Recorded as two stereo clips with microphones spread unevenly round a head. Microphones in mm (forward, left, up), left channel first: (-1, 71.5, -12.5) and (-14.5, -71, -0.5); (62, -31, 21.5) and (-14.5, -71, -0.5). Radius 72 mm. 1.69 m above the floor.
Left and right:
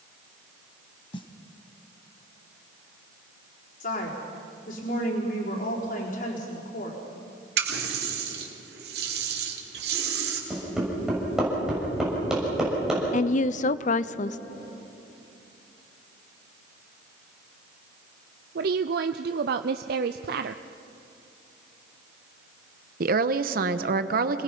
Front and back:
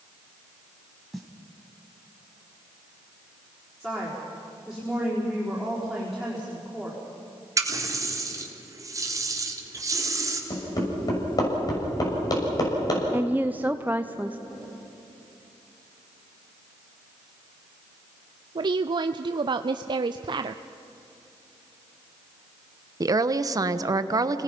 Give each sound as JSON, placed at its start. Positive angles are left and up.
{"t": 1.1, "sound": "a snare drum", "azimuth_deg": 85, "distance_m": 1.7}
{"t": 3.8, "sound": "a woman speaking", "azimuth_deg": 115, "distance_m": 4.5}
{"t": 7.6, "sound": "a running tap", "azimuth_deg": -100, "distance_m": 3.0}
{"t": 10.5, "sound": "hammering", "azimuth_deg": -10, "distance_m": 7.0}
{"t": 13.1, "sound": "a woman speaking", "azimuth_deg": 125, "distance_m": 0.6}
{"t": 18.6, "sound": "a woman speaking", "azimuth_deg": -115, "distance_m": 0.5}
{"t": 23.0, "sound": "a woman speaking", "azimuth_deg": -100, "distance_m": 1.0}